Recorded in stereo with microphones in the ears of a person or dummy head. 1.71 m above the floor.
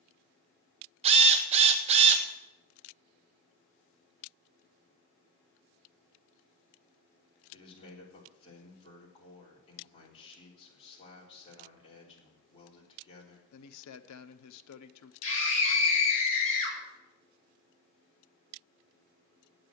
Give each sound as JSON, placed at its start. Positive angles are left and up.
{"t": 1.0, "sound": "a drill", "side_deg": -35, "distance_m": 1.0}
{"t": 7.5, "sound": "a man speaking", "side_deg": 25, "distance_m": 4.0}
{"t": 13.5, "sound": "a man speaking", "side_deg": 85, "distance_m": 0.9}
{"t": 15.2, "sound": "a scream", "side_deg": 30, "distance_m": 7.0}